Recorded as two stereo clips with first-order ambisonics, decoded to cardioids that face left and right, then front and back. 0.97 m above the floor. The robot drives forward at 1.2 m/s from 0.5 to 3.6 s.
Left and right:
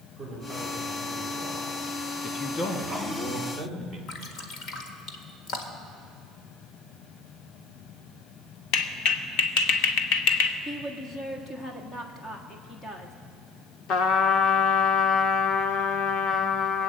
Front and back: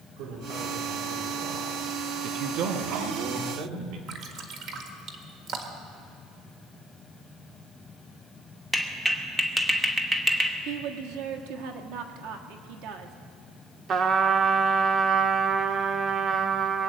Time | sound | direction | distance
0.2 | a man speaking | 170° right | 3.5 m
2.2 | a man speaking | 145° left | 1.0 m
4.1 | dripping | 135° left | 1.6 m
8.7 | a clap | 100° left | 1.0 m
10.7 | a woman speaking | 165° left | 1.5 m
13.9 | a trumpet | 125° left | 0.8 m